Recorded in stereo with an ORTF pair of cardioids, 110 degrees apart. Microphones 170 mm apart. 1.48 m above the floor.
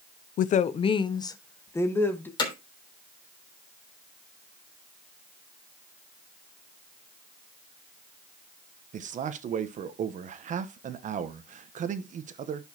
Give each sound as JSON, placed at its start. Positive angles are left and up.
{"t": 0.4, "sound": "a woman speaking", "azimuth_deg": 60, "distance_m": 0.5}
{"t": 2.4, "sound": "hammering", "azimuth_deg": 30, "distance_m": 3.5}
{"t": 8.9, "sound": "a man speaking", "azimuth_deg": -45, "distance_m": 1.1}